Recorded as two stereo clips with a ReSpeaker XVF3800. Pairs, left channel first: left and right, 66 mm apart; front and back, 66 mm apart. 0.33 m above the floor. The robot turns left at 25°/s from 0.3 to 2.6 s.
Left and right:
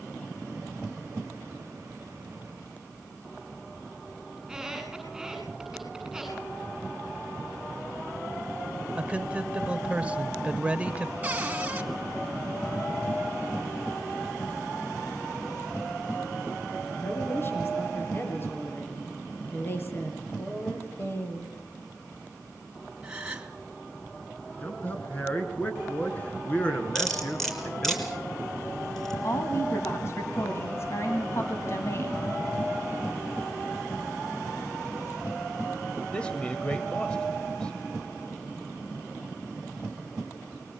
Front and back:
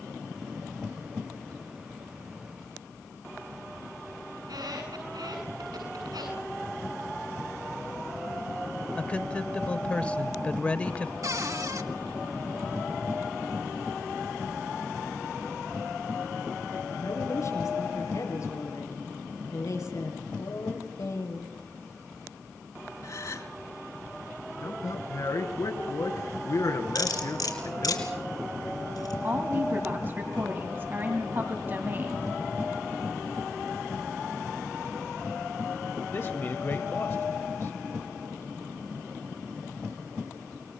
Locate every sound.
4.4 s a squeak: 175° right, 9.5 m
9.0 s a man speaking: 45° right, 0.9 m
11.2 s a cupboard door: 155° right, 1.8 m
16.9 s a woman speaking: 30° left, 6.5 m
23.0 s a gasp: 20° right, 2.5 m
24.6 s a man speaking: 25° left, 5 m
26.9 s cutlery clinking: 5° left, 5.5 m
29.2 s a woman speaking: 130° left, 2 m
36.1 s a man speaking: 25° left, 1.2 m